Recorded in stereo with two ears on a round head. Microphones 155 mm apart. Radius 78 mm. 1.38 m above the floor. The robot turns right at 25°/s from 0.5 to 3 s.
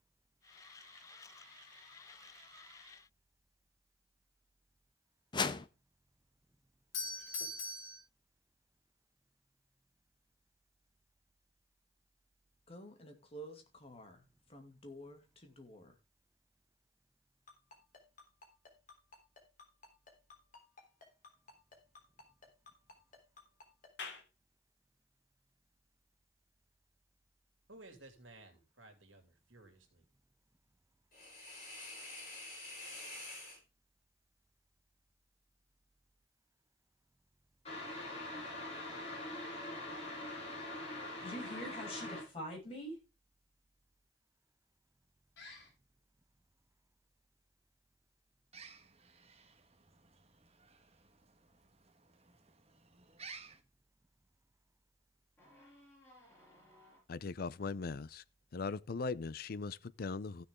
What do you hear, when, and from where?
5.3 s a whoosh: 25° left (ahead or behind), 0.7 m
6.9 s a doorbell: 80° left, 4.5 m
12.7 s a woman speaking: 35° left (ahead or behind), 2.5 m
17.5 s a ringtone: 45° left (ahead or behind), 3.5 m
24.0 s a clap: 70° left (ahead or behind), 2.5 m
27.7 s a man speaking: 80° right, 2.5 m
31.1 s a hiss: 50° left (ahead or behind), 9.5 m
37.6 s boiling: 35° left (ahead or behind), 4.5 m
41.2 s a woman speaking: 35° left (ahead or behind), 9 m
45.4 s a bird: 65° left (ahead or behind), 6 m
48.5 s a bird: 35° right (ahead or behind), 1.2 m
55.4 s a squeak: 15° left (ahead or behind), 6 m
57.1 s a man speaking: 55° left (ahead or behind), 0.5 m